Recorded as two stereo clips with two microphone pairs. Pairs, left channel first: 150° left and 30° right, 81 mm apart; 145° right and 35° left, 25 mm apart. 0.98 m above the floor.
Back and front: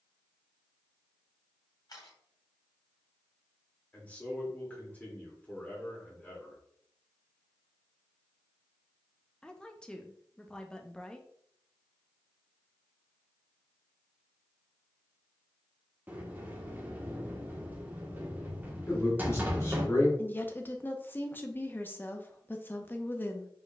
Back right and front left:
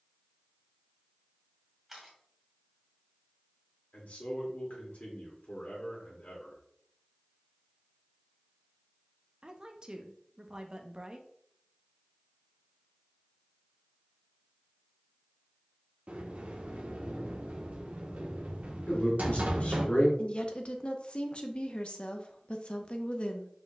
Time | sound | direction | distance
1.9 | a camera shutter | 125° left | 2.5 m
3.9 | a man speaking | 135° right | 2 m
9.4 | a woman speaking | 75° left | 0.7 m
16.1 | a sliding door | 40° left | 1.1 m
18.9 | a man speaking | 150° right | 2 m
20.2 | a woman speaking | 150° right | 0.7 m